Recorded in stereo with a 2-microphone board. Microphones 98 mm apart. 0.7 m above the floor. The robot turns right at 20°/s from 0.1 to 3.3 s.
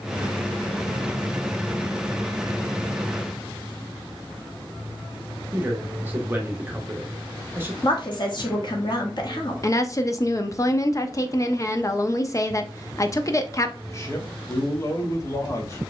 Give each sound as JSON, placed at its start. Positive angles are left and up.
{"t": 5.5, "sound": "a man speaking", "side_deg": -20, "distance_m": 1.0}
{"t": 7.8, "sound": "a woman speaking", "side_deg": 50, "distance_m": 1.3}
{"t": 9.6, "sound": "a woman speaking", "side_deg": 35, "distance_m": 0.6}
{"t": 13.9, "sound": "a man speaking", "side_deg": 30, "distance_m": 1.2}